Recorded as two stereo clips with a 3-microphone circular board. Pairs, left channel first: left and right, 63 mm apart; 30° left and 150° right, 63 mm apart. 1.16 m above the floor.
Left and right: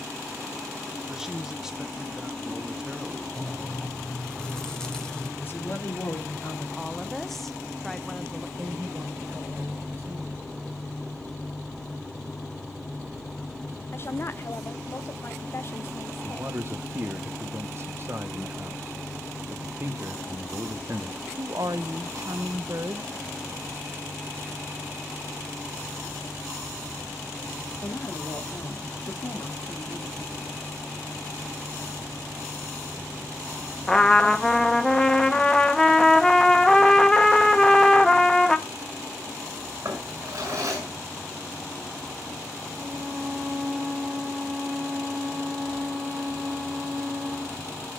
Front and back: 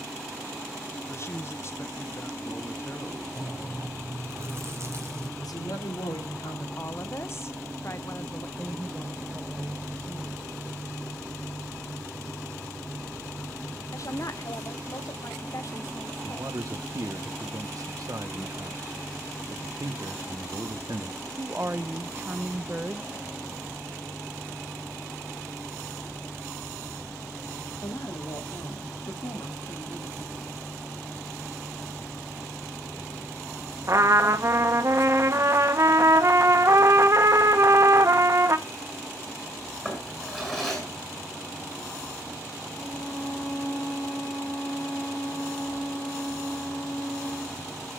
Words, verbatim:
But she was expecting that momentarily. It's a lovely world in common. All of us? Cried one of the women who wanted to go in. If I'm not, however, most of my confessions may stay. The waters of fear have begun to subside in the house. But the thinker and the golden finish. Who are you, hummingbird? And I will walk on, performer for the beautiful.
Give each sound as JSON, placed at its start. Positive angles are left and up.
{"t": 1.1, "sound": "a man speaking", "azimuth_deg": -10, "distance_m": 1.0}
{"t": 3.4, "sound": "chewing", "azimuth_deg": 170, "distance_m": 1.9}
{"t": 5.4, "sound": "a man speaking", "azimuth_deg": 40, "distance_m": 3.5}
{"t": 6.8, "sound": "a woman speaking", "azimuth_deg": 5, "distance_m": 0.7}
{"t": 8.6, "sound": "a man speaking", "azimuth_deg": -40, "distance_m": 4.5}
{"t": 13.9, "sound": "a woman speaking", "azimuth_deg": 50, "distance_m": 0.6}
{"t": 16.2, "sound": "a man speaking", "azimuth_deg": -135, "distance_m": 1.0}
{"t": 21.4, "sound": "a woman speaking", "azimuth_deg": -95, "distance_m": 0.7}
{"t": 27.8, "sound": "a woman speaking", "azimuth_deg": 50, "distance_m": 2.5}
{"t": 33.9, "sound": "a trumpet", "azimuth_deg": 170, "distance_m": 0.9}
{"t": 39.9, "sound": "a drawer", "azimuth_deg": -50, "distance_m": 7.5}
{"t": 42.7, "sound": "a violin", "azimuth_deg": -30, "distance_m": 6.0}